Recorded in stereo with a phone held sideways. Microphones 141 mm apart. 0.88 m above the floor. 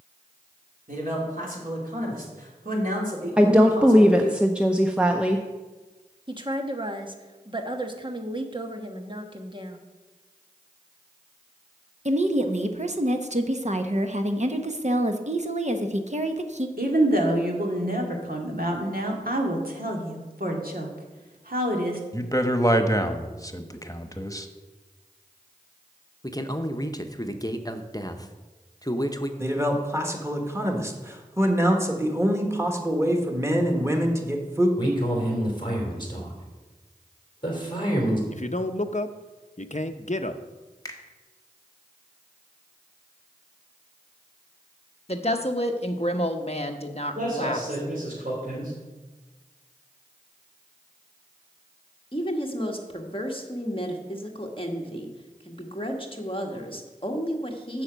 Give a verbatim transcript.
They developed classical economists who announced that the I don't believe it, said Josie flatly. He tried to rise, but others coming leaped over him and knocked him down. Immediately, Personette stood beside her, having entered the cell as easily as if he carried the key. Even though you will never climb the mountain now, I will tell you, for a joke, how it is. You'd better lie down, said the Countess. We can only reach it through the gate of death, to which we... They developed classical economists who announced that the only possible way for men and women to get food... We call him the fireman's dog. The fireman's... If you don't look up, you can't get up. The desolate and grim old man did not relax. Bless us, said Missus Clubpins. Even his most perversely metaphysical envy can begrudge to others only what he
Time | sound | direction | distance
0.9 | a man speaking | 65° right (ahead or behind) | 3 m
3.4 | a woman speaking | 5° right (ahead or behind) | 0.6 m
6.3 | a woman speaking | 35° right (ahead or behind) | 1.1 m
12.1 | a woman speaking | 50° right (ahead or behind) | 0.9 m
16.8 | a woman speaking | 75° right (ahead or behind) | 1.8 m
22.1 | a man speaking | 20° left (ahead or behind) | 0.9 m
26.2 | a man speaking | 25° left (ahead or behind) | 0.8 m
29.4 | a man speaking | 20° right (ahead or behind) | 1.5 m
34.8 | a man speaking | 30° left (ahead or behind) | 3 m
38.3 | a man speaking | 50° left (ahead or behind) | 0.6 m
40.9 | a finger snap | 25° left (ahead or behind) | 1.3 m
45.1 | a woman speaking | 45° left (ahead or behind) | 1.0 m
47.1 | a man speaking | 70° right (ahead or behind) | 3.5 m
52.1 | a woman speaking | 35° left (ahead or behind) | 1.4 m